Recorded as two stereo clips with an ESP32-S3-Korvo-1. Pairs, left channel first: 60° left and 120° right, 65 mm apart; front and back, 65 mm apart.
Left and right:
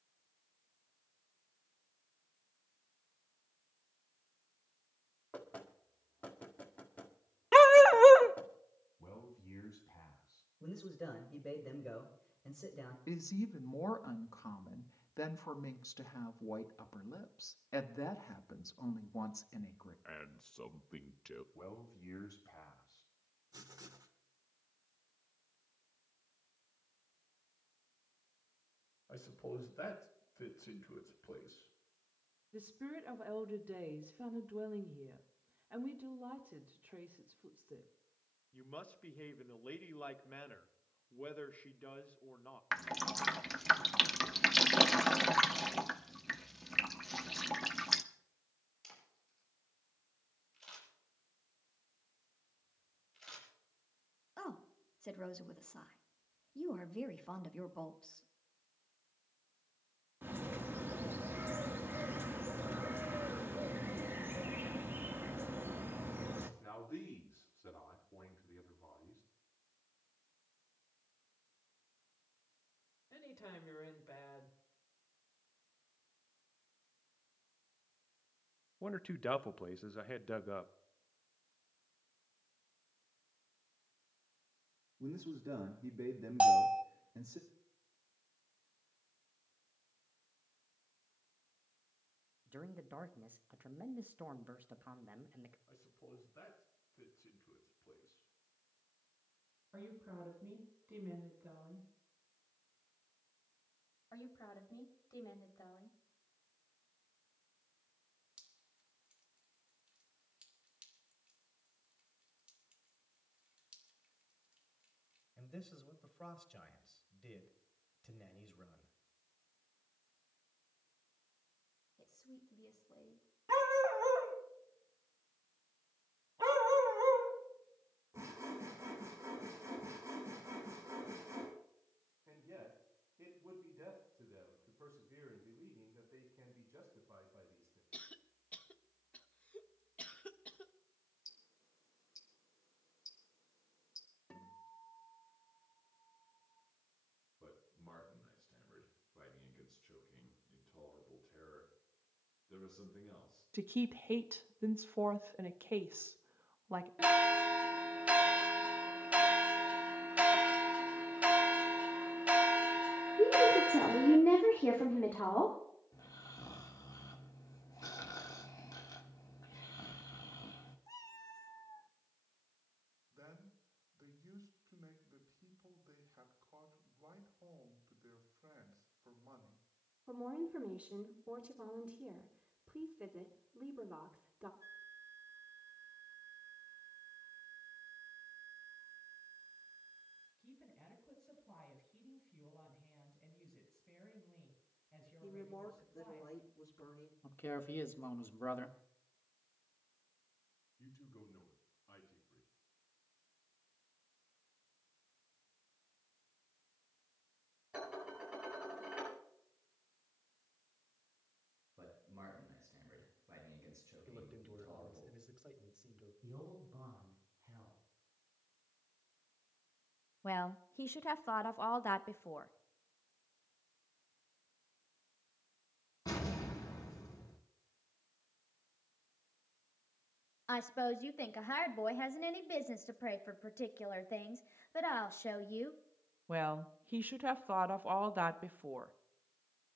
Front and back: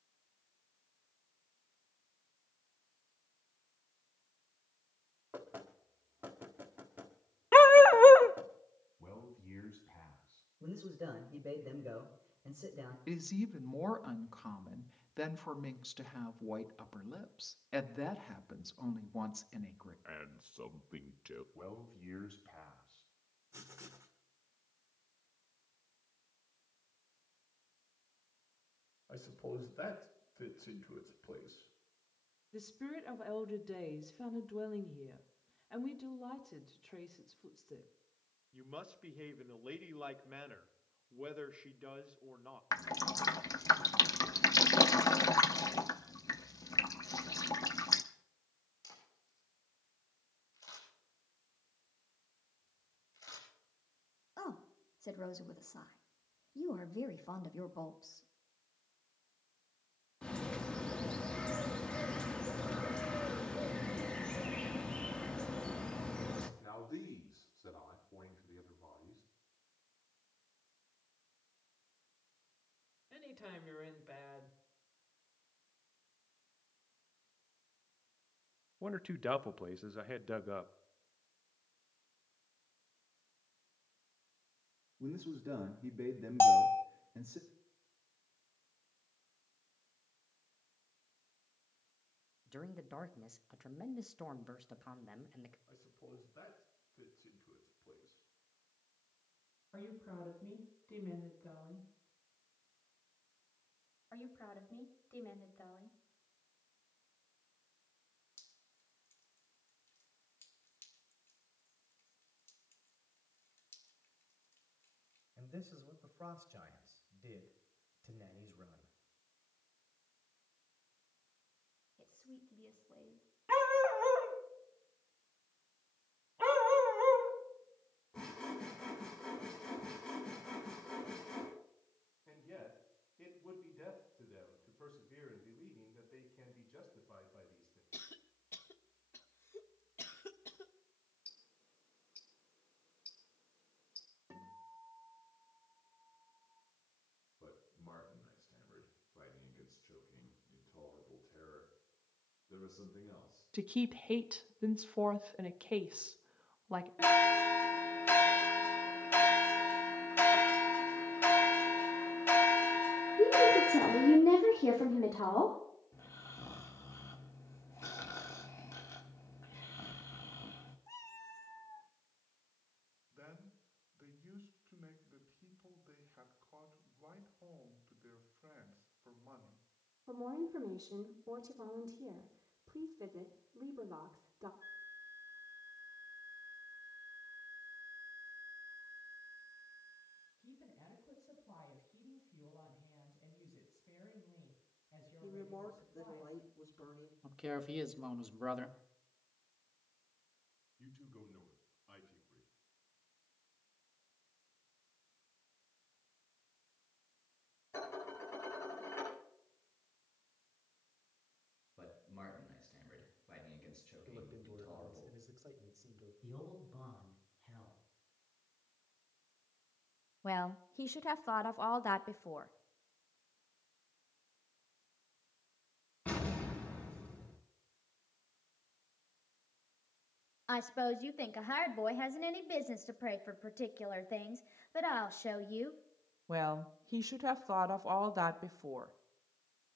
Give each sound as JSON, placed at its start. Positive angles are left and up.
{"t": 5.3, "sound": "knocking", "azimuth_deg": 125, "distance_m": 1.7}
{"t": 7.5, "sound": "a dog barking", "azimuth_deg": -25, "distance_m": 0.5}
{"t": 9.0, "sound": "a man speaking", "azimuth_deg": 45, "distance_m": 3.5}
{"t": 10.6, "sound": "a man speaking", "azimuth_deg": 135, "distance_m": 3.0}
{"t": 13.1, "sound": "a woman speaking", "azimuth_deg": 90, "distance_m": 1.2}
{"t": 20.1, "sound": "a man speaking", "azimuth_deg": 135, "distance_m": 0.7}
{"t": 21.5, "sound": "a man speaking", "azimuth_deg": 75, "distance_m": 4.0}
{"t": 23.5, "sound": "writing", "azimuth_deg": -140, "distance_m": 1.3}
{"t": 29.1, "sound": "a man speaking", "azimuth_deg": 30, "distance_m": 4.0}
{"t": 32.5, "sound": "a woman speaking", "azimuth_deg": -85, "distance_m": 1.1}
{"t": 38.5, "sound": "a woman speaking", "azimuth_deg": 115, "distance_m": 1.1}
{"t": 42.7, "sound": "dripping", "azimuth_deg": -25, "distance_m": 0.7}
{"t": 48.8, "sound": "a camera shutter", "azimuth_deg": -25, "distance_m": 6.0}
{"t": 54.4, "sound": "a woman speaking", "azimuth_deg": -15, "distance_m": 1.1}
{"t": 60.2, "sound": "a bird", "azimuth_deg": -75, "distance_m": 1.2}
{"t": 66.6, "sound": "a man speaking", "azimuth_deg": 10, "distance_m": 8.5}
{"t": 73.1, "sound": "a woman speaking", "azimuth_deg": 85, "distance_m": 3.5}
{"t": 78.8, "sound": "a man speaking", "azimuth_deg": 120, "distance_m": 0.5}
{"t": 85.0, "sound": "a man speaking", "azimuth_deg": -135, "distance_m": 1.6}
{"t": 86.4, "sound": "a bell", "azimuth_deg": -50, "distance_m": 0.9}
{"t": 92.5, "sound": "a man speaking", "azimuth_deg": -100, "distance_m": 0.7}
{"t": 95.7, "sound": "a man speaking", "azimuth_deg": 25, "distance_m": 5.0}
{"t": 99.7, "sound": "a woman speaking", "azimuth_deg": -60, "distance_m": 9.5}
{"t": 104.1, "sound": "a woman speaking", "azimuth_deg": 50, "distance_m": 2.5}
{"t": 108.4, "sound": "dripping", "azimuth_deg": -50, "distance_m": 2.0}
{"t": 115.4, "sound": "a man speaking", "azimuth_deg": 140, "distance_m": 3.0}
{"t": 122.0, "sound": "a woman speaking", "azimuth_deg": 65, "distance_m": 5.0}
{"t": 123.5, "sound": "a dog barking", "azimuth_deg": -120, "distance_m": 2.5}
{"t": 128.1, "sound": "sawing", "azimuth_deg": -80, "distance_m": 6.0}
{"t": 132.3, "sound": "a man speaking", "azimuth_deg": -75, "distance_m": 6.0}
{"t": 137.9, "sound": "a cough", "azimuth_deg": 5, "distance_m": 1.1}
{"t": 141.2, "sound": "ticking", "azimuth_deg": 65, "distance_m": 2.0}
{"t": 144.3, "sound": "a guitar", "azimuth_deg": 130, "distance_m": 3.5}
{"t": 147.4, "sound": "a man speaking", "azimuth_deg": -30, "distance_m": 8.0}
{"t": 153.5, "sound": "a woman speaking", "azimuth_deg": -125, "distance_m": 0.8}
{"t": 157.0, "sound": "a bell", "azimuth_deg": -55, "distance_m": 1.7}
{"t": 163.2, "sound": "a woman speaking", "azimuth_deg": 5, "distance_m": 2.0}
{"t": 165.9, "sound": "snoring", "azimuth_deg": 40, "distance_m": 1.5}
{"t": 170.9, "sound": "a cat meowing", "azimuth_deg": 40, "distance_m": 0.9}
{"t": 173.1, "sound": "a man speaking", "azimuth_deg": -125, "distance_m": 3.5}
{"t": 180.1, "sound": "a woman speaking", "azimuth_deg": 170, "distance_m": 2.5}
{"t": 184.6, "sound": "a flute", "azimuth_deg": -145, "distance_m": 1.9}
{"t": 190.4, "sound": "a woman speaking", "azimuth_deg": -20, "distance_m": 9.5}
{"t": 195.2, "sound": "a woman speaking", "azimuth_deg": 30, "distance_m": 8.0}
{"t": 197.2, "sound": "a man speaking", "azimuth_deg": 105, "distance_m": 1.3}
{"t": 200.8, "sound": "a man speaking", "azimuth_deg": 90, "distance_m": 4.5}
{"t": 207.7, "sound": "dishes clattering", "azimuth_deg": -50, "distance_m": 10.0}
{"t": 211.8, "sound": "a man speaking", "azimuth_deg": -75, "distance_m": 8.5}
{"t": 214.1, "sound": "a man speaking", "azimuth_deg": 165, "distance_m": 2.5}
{"t": 216.2, "sound": "a man speaking", "azimuth_deg": -85, "distance_m": 5.5}
{"t": 220.2, "sound": "a woman speaking", "azimuth_deg": 25, "distance_m": 0.6}
{"t": 226.1, "sound": "an explosion", "azimuth_deg": 65, "distance_m": 4.5}
{"t": 230.5, "sound": "a woman speaking", "azimuth_deg": 30, "distance_m": 0.9}
{"t": 236.3, "sound": "a woman speaking", "azimuth_deg": 180, "distance_m": 0.7}